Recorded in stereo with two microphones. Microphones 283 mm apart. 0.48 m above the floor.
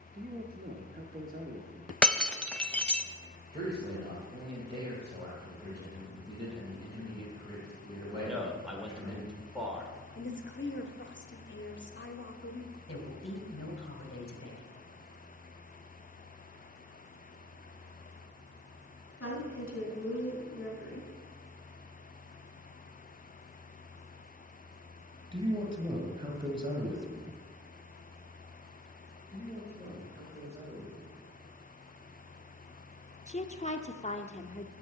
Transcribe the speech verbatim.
Do you want to know how things are with you? Seriously, only a day or so after prison, you did an intermediate career either way. No, I went a bit too far. And it's clear Frosty and Skywalker. There will be no holidays there. How do you get your new record? Do you want to know how things are with you? Do you want to know how things are with you? Tia tried to find him. Her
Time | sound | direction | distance
0.1 | a man speaking | 30° right (ahead or behind) | 0.9 m
2.0 | breaking glass | 5° left (ahead or behind) | 0.6 m
3.5 | a man speaking | 15° right (ahead or behind) | 2.5 m
8.2 | a man speaking | 5° right (ahead or behind) | 2.0 m
10.2 | a woman speaking | 40° left (ahead or behind) | 1.0 m
12.9 | a woman speaking | 45° left (ahead or behind) | 2.0 m
19.2 | a woman speaking | 45° left (ahead or behind) | 3.5 m
25.3 | a man speaking | 20° right (ahead or behind) | 2.5 m
29.3 | a man speaking | 10° right (ahead or behind) | 2.5 m
33.3 | a woman speaking | 25° left (ahead or behind) | 0.7 m